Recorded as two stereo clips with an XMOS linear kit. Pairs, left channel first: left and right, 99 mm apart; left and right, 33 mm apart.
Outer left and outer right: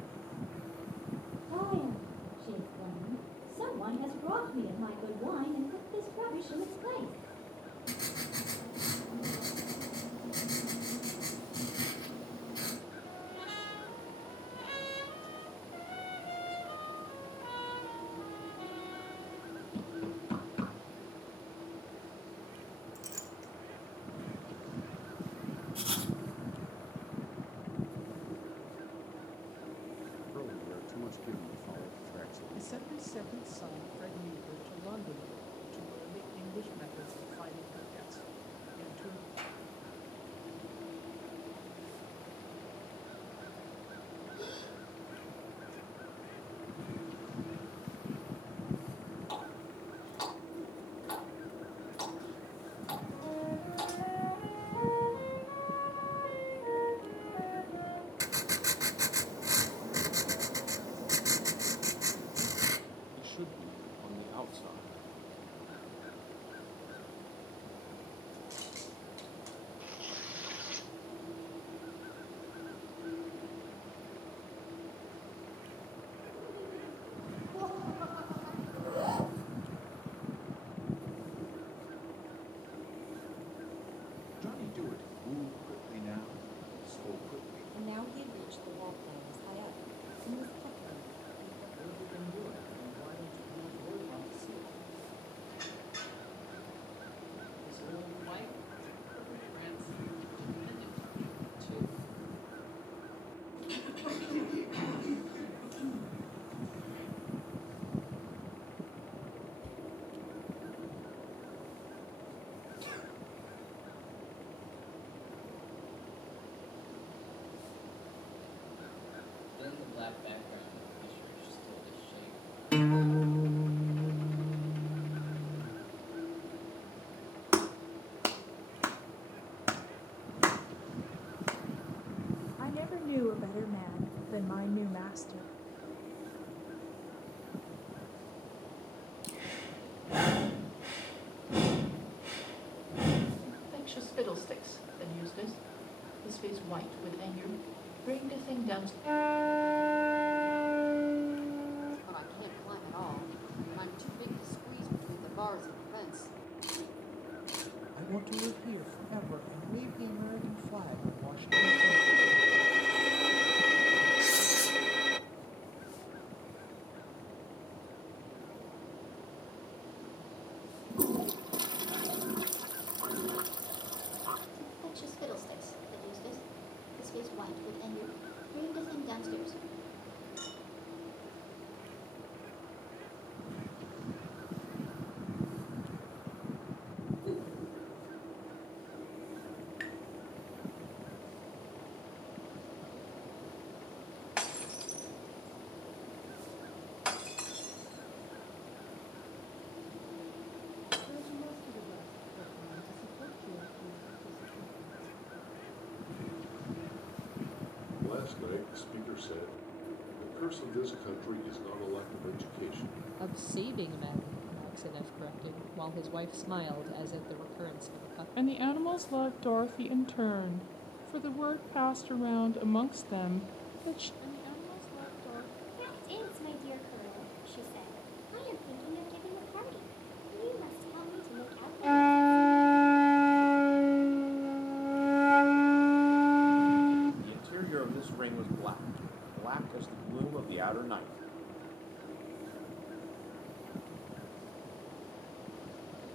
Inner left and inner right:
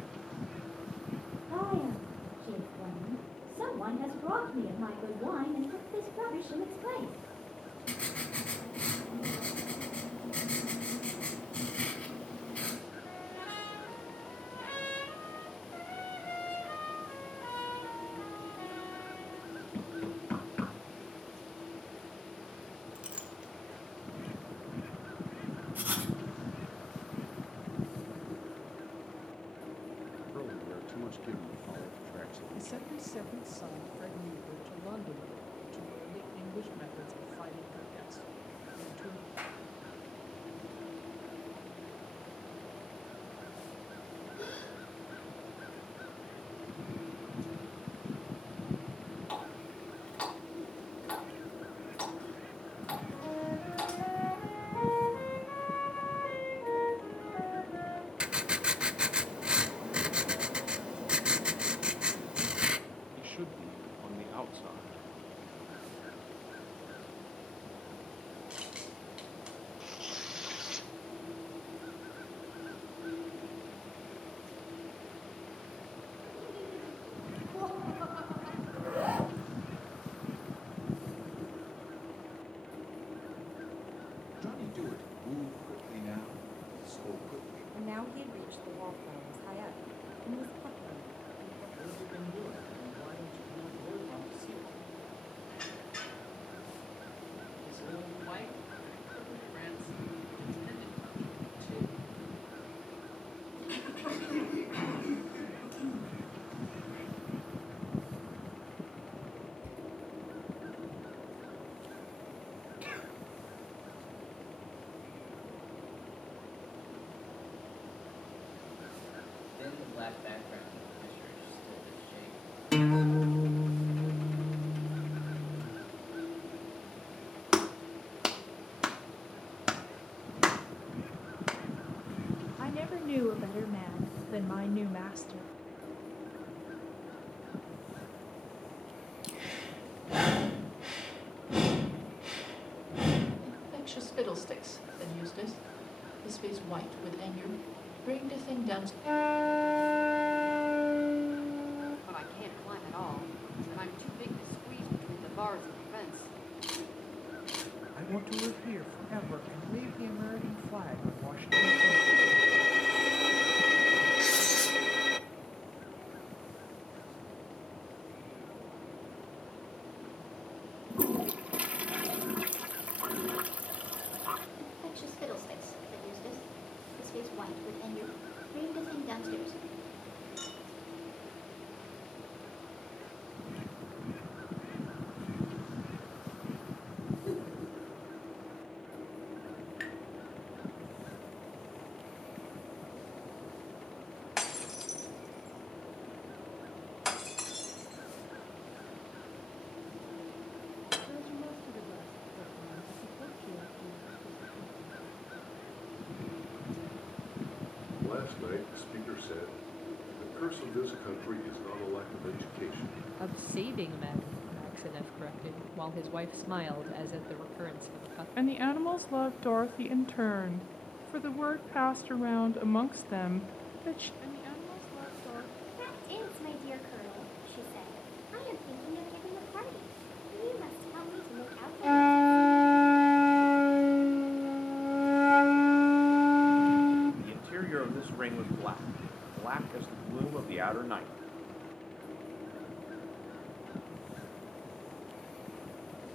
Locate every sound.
1.5 s a woman speaking: 75° right (ahead or behind), 3 m
7.9 s writing: 45° left (ahead or behind), 4.5 m
13.1 s a trumpet: 80° left, 4.5 m
19.7 s knocking: 65° left (ahead or behind), 9.5 m
22.9 s a clink: 35° right (ahead or behind), 2.5 m
25.8 s writing: 75° right (ahead or behind), 5 m
30.3 s a man speaking: 35° left (ahead or behind), 1.1 m
32.5 s a woman speaking: centre (ahead or behind), 1.5 m
39.4 s a clap: 85° right, 6 m
44.4 s a gasp: 55° left (ahead or behind), 3.5 m
49.3 s a running tap: 45° left (ahead or behind), 9.5 m
53.1 s a flute: 55° left (ahead or behind), 8 m
58.2 s writing: 35° right (ahead or behind), 0.8 m
63.2 s a man speaking: 50° right (ahead or behind), 0.7 m
68.5 s crushing: 35° right (ahead or behind), 5.5 m
69.8 s tearing paper: 15° right (ahead or behind), 1.7 m
76.3 s laughter: 30° right (ahead or behind), 1.9 m
78.7 s a zipper: 55° right (ahead or behind), 2.5 m
84.4 s a man speaking: 5° left (ahead or behind), 2.5 m
87.7 s a woman speaking: 75° right (ahead or behind), 1.6 m
91.8 s a man speaking: 35° right (ahead or behind), 4.5 m
95.5 s a squeak: 35° left (ahead or behind), 6 m
97.6 s a woman speaking: 60° left (ahead or behind), 9.5 m
103.6 s throat clearing: 70° left (ahead or behind), 6.5 m
109.6 s a door slam: 85° right, 5.5 m
112.8 s a cough: 50° right (ahead or behind), 1.8 m
119.5 s a man speaking: 75° left (ahead or behind), 4 m
122.7 s a guitar: 10° left (ahead or behind), 1.9 m
127.5 s a clap: 25° right (ahead or behind), 1.5 m
132.6 s a woman speaking: 35° left (ahead or behind), 1.4 m
139.2 s breathing: 25° right (ahead or behind), 3 m
143.4 s a woman speaking: 15° left (ahead or behind), 3.5 m
149.0 s a flute: 15° right (ahead or behind), 0.6 m
152.1 s a woman speaking: 45° left (ahead or behind), 2 m
156.6 s a camera shutter: 25° left (ahead or behind), 2.5 m
157.9 s a man speaking: 60° right (ahead or behind), 1.4 m
161.5 s a violin: 5° right (ahead or behind), 0.8 m
164.2 s writing: 25° left (ahead or behind), 4 m
170.9 s a toilet flushing: 45° right (ahead or behind), 0.6 m
174.6 s a woman speaking: 45° left (ahead or behind), 2.5 m
180.4 s a clink: 15° left (ahead or behind), 4 m
187.2 s a giggle: 65° left (ahead or behind), 6 m
189.8 s tapping: centre (ahead or behind), 2.5 m
194.4 s breaking glass: 10° right (ahead or behind), 2.5 m
201.1 s a woman speaking: 45° left (ahead or behind), 1.0 m
208.0 s a man speaking: 80° left, 3.5 m
213.2 s a woman speaking: 50° right (ahead or behind), 0.7 m
218.4 s a woman speaking: 65° left (ahead or behind), 0.6 m
224.2 s a woman speaking: 55° left (ahead or behind), 0.9 m
225.7 s a woman speaking: 70° left (ahead or behind), 2.5 m
231.8 s a flute: centre (ahead or behind), 0.7 m
237.2 s a man speaking: 55° right (ahead or behind), 1.6 m